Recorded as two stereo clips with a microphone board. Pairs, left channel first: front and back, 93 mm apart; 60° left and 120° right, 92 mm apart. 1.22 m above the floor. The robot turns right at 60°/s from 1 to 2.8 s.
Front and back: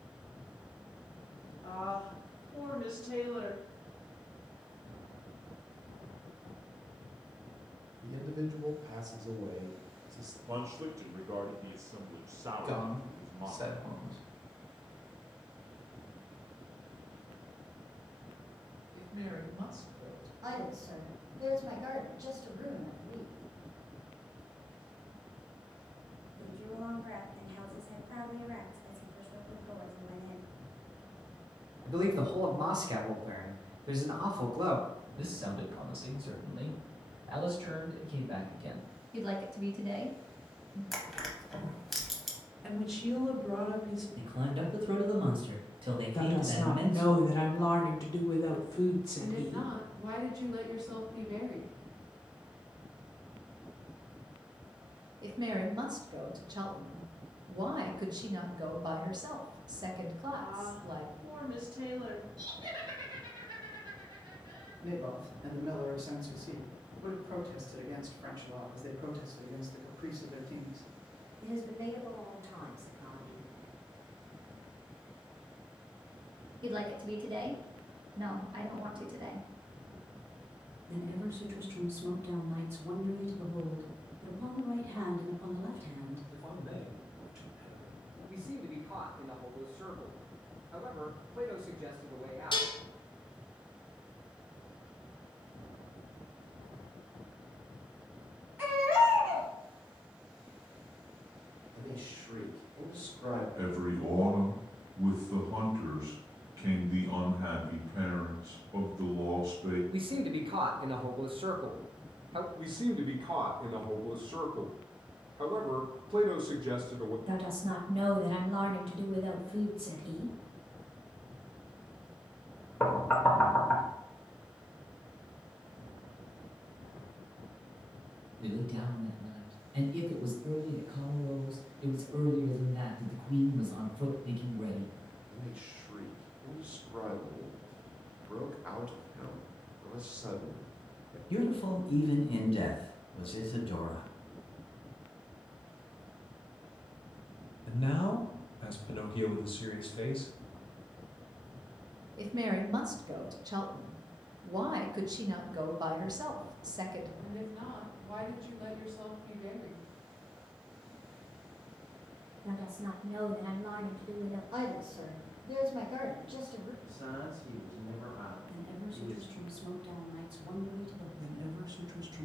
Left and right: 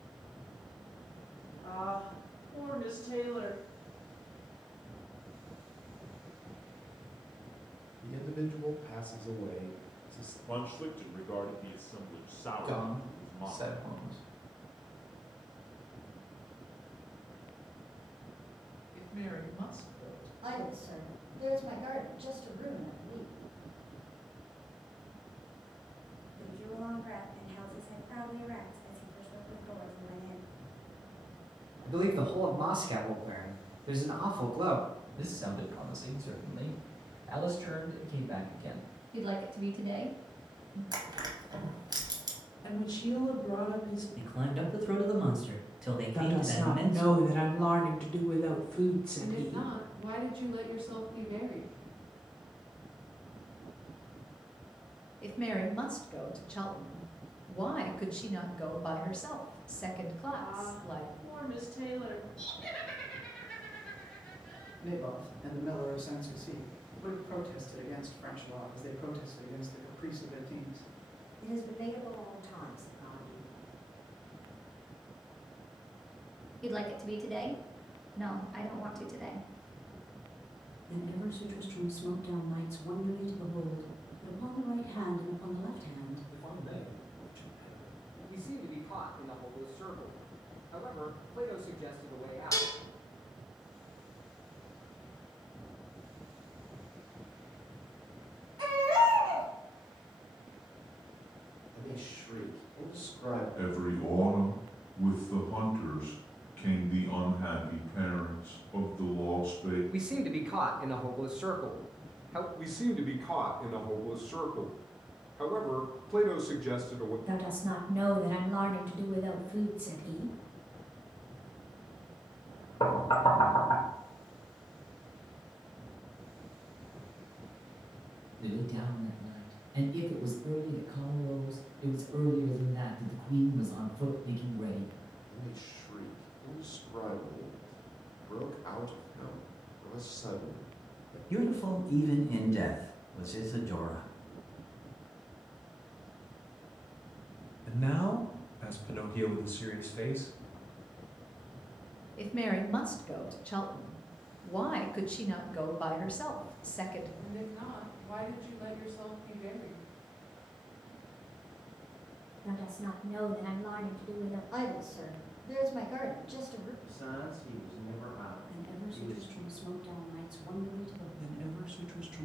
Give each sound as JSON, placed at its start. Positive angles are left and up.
{"t": 1.6, "sound": "a woman speaking", "azimuth_deg": 25, "distance_m": 1.9}
{"t": 8.0, "sound": "a man speaking", "azimuth_deg": 135, "distance_m": 0.8}
{"t": 10.5, "sound": "a man speaking", "azimuth_deg": 130, "distance_m": 0.5}
{"t": 12.6, "sound": "a man speaking", "azimuth_deg": -145, "distance_m": 1.0}
{"t": 18.9, "sound": "a woman speaking", "azimuth_deg": 135, "distance_m": 1.0}
{"t": 20.4, "sound": "a woman speaking", "azimuth_deg": -130, "distance_m": 1.1}
{"t": 26.4, "sound": "a woman speaking", "azimuth_deg": 145, "distance_m": 2.0}
{"t": 31.9, "sound": "a man speaking", "azimuth_deg": -145, "distance_m": 0.9}
{"t": 35.2, "sound": "a man speaking", "azimuth_deg": -175, "distance_m": 1.4}
{"t": 39.1, "sound": "a woman speaking", "azimuth_deg": -110, "distance_m": 0.8}
{"t": 40.9, "sound": "crushing", "azimuth_deg": -90, "distance_m": 0.7}
{"t": 42.6, "sound": "a woman speaking", "azimuth_deg": 90, "distance_m": 0.9}
{"t": 44.2, "sound": "a man speaking", "azimuth_deg": 155, "distance_m": 1.1}
{"t": 46.1, "sound": "a woman speaking", "azimuth_deg": -15, "distance_m": 0.7}
{"t": 49.2, "sound": "a woman speaking", "azimuth_deg": -135, "distance_m": 0.8}
{"t": 55.2, "sound": "a woman speaking", "azimuth_deg": 140, "distance_m": 0.7}
{"t": 60.4, "sound": "a woman speaking", "azimuth_deg": 145, "distance_m": 1.7}
{"t": 62.4, "sound": "laughter", "azimuth_deg": 140, "distance_m": 1.3}
{"t": 64.8, "sound": "a man speaking", "azimuth_deg": 135, "distance_m": 1.9}
{"t": 71.4, "sound": "a woman speaking", "azimuth_deg": 120, "distance_m": 1.6}
{"t": 76.6, "sound": "a woman speaking", "azimuth_deg": 150, "distance_m": 1.1}
{"t": 80.9, "sound": "a woman speaking", "azimuth_deg": 120, "distance_m": 1.4}
{"t": 86.3, "sound": "a man speaking", "azimuth_deg": 95, "distance_m": 0.9}
{"t": 88.3, "sound": "a man speaking", "azimuth_deg": 105, "distance_m": 2.0}
{"t": 92.5, "sound": "dishes clattering", "azimuth_deg": 15, "distance_m": 0.5}
{"t": 98.6, "sound": "a baby crying", "azimuth_deg": -120, "distance_m": 1.1}
{"t": 101.7, "sound": "a man speaking", "azimuth_deg": 125, "distance_m": 2.0}
{"t": 103.5, "sound": "a man speaking", "azimuth_deg": 130, "distance_m": 0.9}
{"t": 109.9, "sound": "a man speaking", "azimuth_deg": 160, "distance_m": 0.7}
{"t": 112.5, "sound": "a man speaking", "azimuth_deg": 150, "distance_m": 0.9}
{"t": 117.3, "sound": "a woman speaking", "azimuth_deg": 170, "distance_m": 1.4}
{"t": 122.8, "sound": "knocking", "azimuth_deg": 80, "distance_m": 0.8}
{"t": 128.4, "sound": "a man speaking", "azimuth_deg": -165, "distance_m": 1.4}
{"t": 135.3, "sound": "a man speaking", "azimuth_deg": 105, "distance_m": 0.8}
{"t": 141.3, "sound": "a man speaking", "azimuth_deg": 0, "distance_m": 0.8}
{"t": 147.7, "sound": "a man speaking", "azimuth_deg": -5, "distance_m": 0.7}
{"t": 152.2, "sound": "a woman speaking", "azimuth_deg": 135, "distance_m": 0.6}
{"t": 157.2, "sound": "a woman speaking", "azimuth_deg": 170, "distance_m": 1.4}
{"t": 162.4, "sound": "a woman speaking", "azimuth_deg": 140, "distance_m": 1.1}
{"t": 164.5, "sound": "a woman speaking", "azimuth_deg": 155, "distance_m": 1.2}
{"t": 166.8, "sound": "a man speaking", "azimuth_deg": 125, "distance_m": 1.4}
{"t": 168.5, "sound": "a woman speaking", "azimuth_deg": 155, "distance_m": 1.5}
{"t": 171.2, "sound": "a woman speaking", "azimuth_deg": 165, "distance_m": 0.7}